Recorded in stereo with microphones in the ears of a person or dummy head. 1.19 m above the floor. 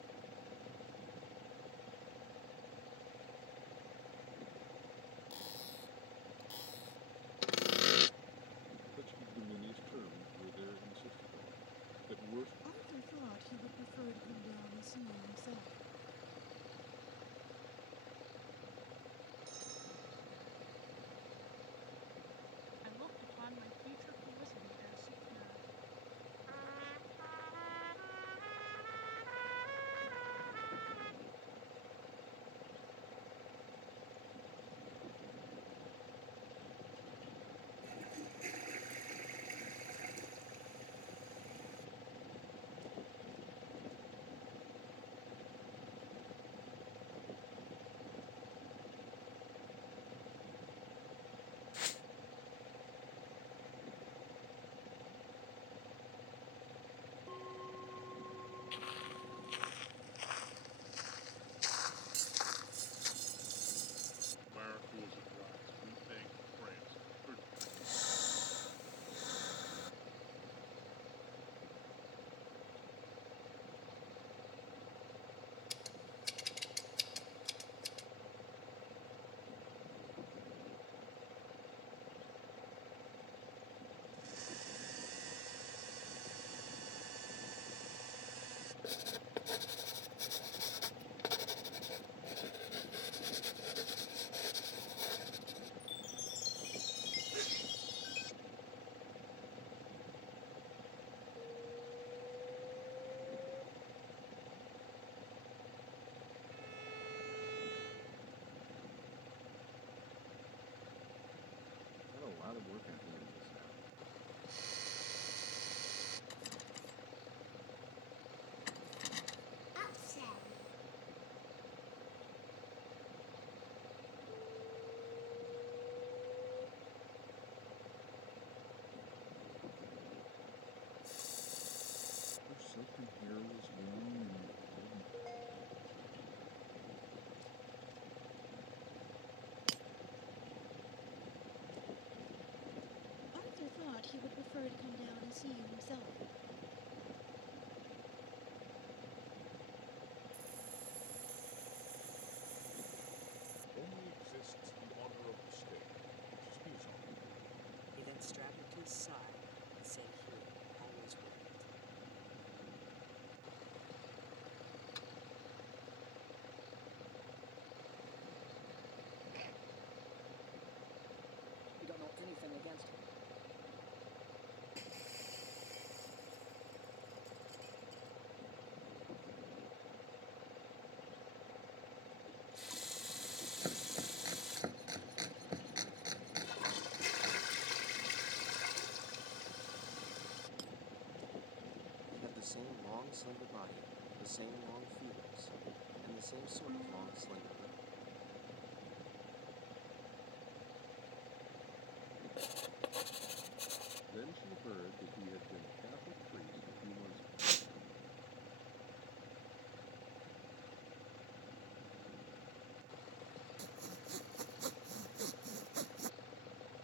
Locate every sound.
5.3 s cutlery clinking: 10° left (ahead or behind)
7.4 s sawing: 70° left (ahead or behind)
9.0 s a man speaking: 30° right (ahead or behind)
12.6 s a woman speaking: 80° left
19.5 s a bell: 85° right
22.8 s a woman speaking: 60° right (ahead or behind)
26.5 s a trumpet: 60° right (ahead or behind)
37.8 s a toilet flushing: 40° right (ahead or behind)
51.7 s a whoosh: 45° left (ahead or behind)
57.3 s a bell: 5° right (ahead or behind)
58.7 s footsteps: 40° left (ahead or behind); by 63.1 s 60° left (ahead or behind)
62.1 s cutlery clinking: 80° right
64.5 s a man speaking: 10° right (ahead or behind)
67.6 s breathing: 60° left (ahead or behind)
75.7 s scissors: 5° left (ahead or behind)
84.1 s a blender: 80° right
88.8 s writing: 15° left (ahead or behind)
95.8 s a chime: 55° left (ahead or behind)
97.3 s a sneeze: 60° right (ahead or behind)
101.4 s an alarm: 10° left (ahead or behind)
106.5 s a violin: 55° right (ahead or behind)
112.0 s a man speaking: 20° right (ahead or behind)
114.5 s a drill: 60° right (ahead or behind)
116.3 s a rattle: 70° left (ahead or behind)
119.8 s a child speaking: 70° left (ahead or behind)
124.3 s an alarm: 35° left (ahead or behind)
130.8 s a running tap: 85° left
132.5 s a man speaking: 75° left (ahead or behind)
135.1 s a ringtone: centre (ahead or behind)
139.7 s breaking glass: 70° right (ahead or behind)
143.3 s a woman speaking: 40° left (ahead or behind)
150.3 s keys jangling: 45° right (ahead or behind)
153.8 s a man speaking: 55° left (ahead or behind)
158.0 s a man speaking: 30° right (ahead or behind)
164.9 s a microwave: 20° left (ahead or behind)
169.2 s a zipper: 55° right (ahead or behind)
171.8 s a man speaking: 25° right (ahead or behind)
174.8 s breaking glass: 10° right (ahead or behind)
182.3 s a running tap: centre (ahead or behind)
183.6 s chopping: 20° right (ahead or behind)
186.4 s a toilet flushing: 60° left (ahead or behind)
190.6 s breaking glass: 75° right (ahead or behind)
192.1 s a man speaking: 25° right (ahead or behind)
196.7 s a piano: 60° right (ahead or behind)
202.4 s writing: 35° left (ahead or behind)
204.1 s a man speaking: 25° left (ahead or behind)
207.4 s a whoosh: 35° right (ahead or behind)
213.6 s sawing: 55° right (ahead or behind)